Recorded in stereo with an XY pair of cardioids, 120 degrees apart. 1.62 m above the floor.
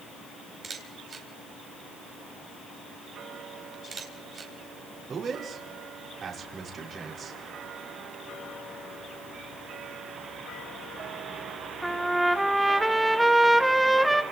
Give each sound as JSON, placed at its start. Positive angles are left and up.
{"t": 0.6, "sound": "a camera shutter", "azimuth_deg": -35, "distance_m": 4.0}
{"t": 5.1, "sound": "a man speaking", "azimuth_deg": -45, "distance_m": 5.0}
{"t": 11.8, "sound": "a trumpet", "azimuth_deg": -10, "distance_m": 1.4}